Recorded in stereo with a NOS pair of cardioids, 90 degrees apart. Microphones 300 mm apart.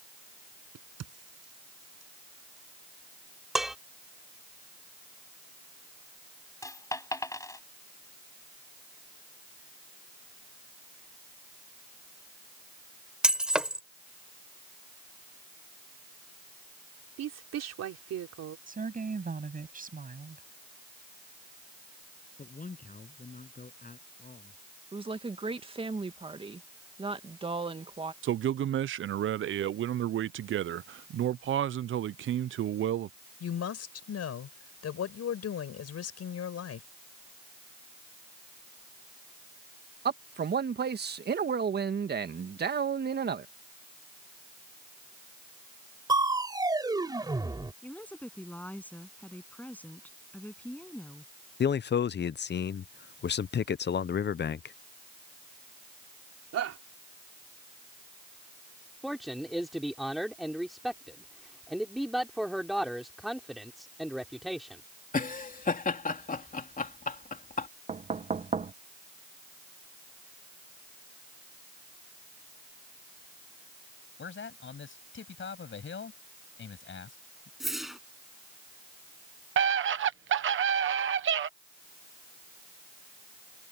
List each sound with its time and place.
0.8 s a crack: 65° right
3.5 s dishes clattering: straight ahead
6.6 s a dropped coin: 10° left
13.2 s breaking glass: 5° right
17.2 s a woman speaking: 65° right
18.7 s a woman speaking: 30° right
22.4 s a man speaking: 30° left
24.9 s a woman speaking: 20° right
28.2 s a man speaking: 45° right
33.4 s a woman speaking: 60° left
40.0 s a man speaking: 35° right
46.1 s crushing: 15° right
47.8 s a woman speaking: 5° left
51.6 s a man speaking: 40° left
56.5 s a shout: 60° right
59.0 s a man speaking: straight ahead
65.1 s laughter: 30° left
67.9 s knocking: 25° right
74.2 s a man speaking: 45° left
77.6 s a whoosh: straight ahead
79.6 s a scream: 45° right